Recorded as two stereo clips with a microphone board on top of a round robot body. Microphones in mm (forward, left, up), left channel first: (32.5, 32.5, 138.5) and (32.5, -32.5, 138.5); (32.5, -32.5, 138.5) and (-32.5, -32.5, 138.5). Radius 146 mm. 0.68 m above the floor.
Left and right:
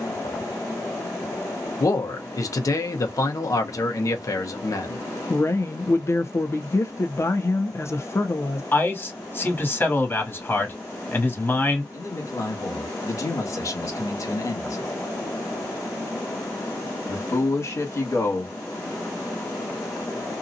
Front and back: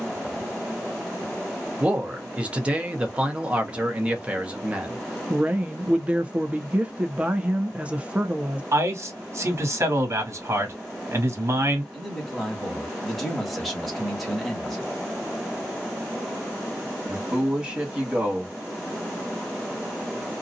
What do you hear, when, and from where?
1.8 s a man speaking: 110° left, 1.0 m
5.3 s a woman speaking: 115° left, 0.7 m
8.7 s a man speaking: 145° left, 1.9 m
11.9 s a man speaking: 90° left, 1.7 m
17.1 s a man speaking: 110° left, 1.7 m